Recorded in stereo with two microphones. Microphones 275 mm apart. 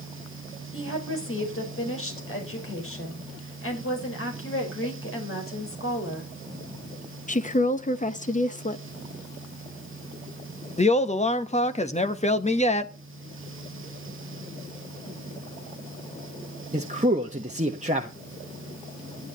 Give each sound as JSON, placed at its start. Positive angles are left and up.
{"t": 0.7, "sound": "a woman speaking", "side_deg": 50, "distance_m": 4.0}
{"t": 7.3, "sound": "a woman speaking", "side_deg": 30, "distance_m": 0.9}
{"t": 10.8, "sound": "a woman speaking", "side_deg": 25, "distance_m": 1.1}
{"t": 16.7, "sound": "a man speaking", "side_deg": -25, "distance_m": 1.1}